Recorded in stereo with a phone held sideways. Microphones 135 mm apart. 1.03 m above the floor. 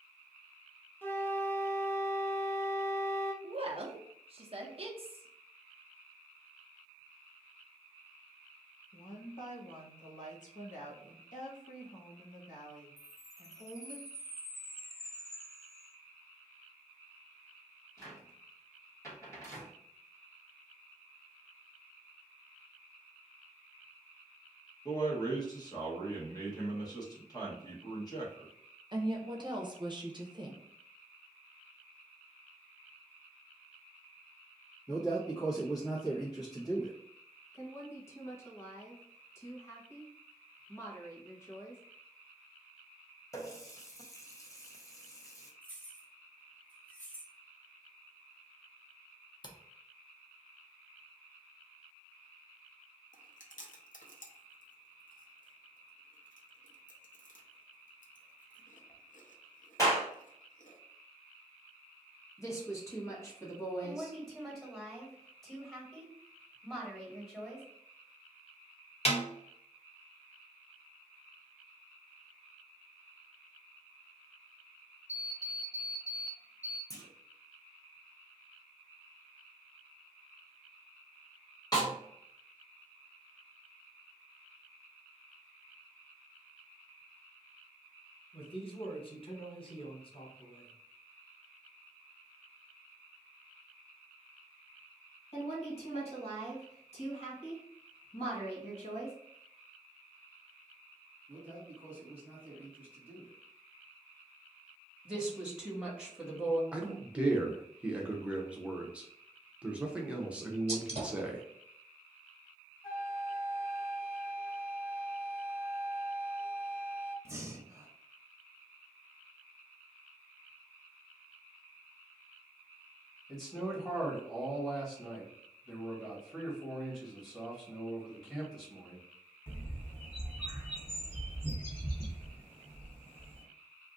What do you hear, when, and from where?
1.0 s a flute: 15° left (ahead or behind), 0.5 m
3.4 s a woman speaking: 45° right (ahead or behind), 0.8 m
8.9 s a woman speaking: 70° left (ahead or behind), 1.2 m
13.0 s a chime: 25° left (ahead or behind), 1.2 m
18.0 s a cupboard door: 20° left (ahead or behind), 1.3 m
24.9 s a man speaking: 30° left (ahead or behind), 1.1 m
28.9 s a woman speaking: 35° right (ahead or behind), 0.7 m
34.9 s a man speaking: 25° left (ahead or behind), 0.9 m
37.5 s a woman speaking: 20° left (ahead or behind), 1.0 m
43.3 s a running tap: 25° left (ahead or behind), 0.6 m
45.6 s keys jangling: 10° left (ahead or behind), 1.2 m
49.4 s a camera shutter: 35° left (ahead or behind), 0.7 m
53.1 s chewing: 75° left (ahead or behind), 0.6 m
59.8 s a clap: 20° left (ahead or behind), 1.4 m
62.4 s a woman speaking: 20° left (ahead or behind), 1.3 m
63.8 s a woman speaking: centre (ahead or behind), 1.7 m
69.0 s a snare drum: 50° left (ahead or behind), 0.8 m
75.1 s an alarm clock: 70° left (ahead or behind), 1.2 m
76.9 s a clunk: 25° left (ahead or behind), 0.6 m
81.7 s a snare drum: 30° left (ahead or behind), 1.4 m
88.3 s a man speaking: 45° left (ahead or behind), 1.1 m
95.3 s a woman speaking: 50° left (ahead or behind), 1.8 m
101.3 s a man speaking: 10° right (ahead or behind), 1.7 m
105.0 s a woman speaking: 10° right (ahead or behind), 1.4 m
106.7 s a man speaking: 10° right (ahead or behind), 0.7 m
110.7 s a gunshot: 50° right (ahead or behind), 1.1 m
112.8 s a flute: 35° left (ahead or behind), 1.0 m
117.2 s breathing: 20° right (ahead or behind), 0.6 m
123.3 s a man speaking: centre (ahead or behind), 1.8 m
129.5 s a bird: 10° right (ahead or behind), 1.7 m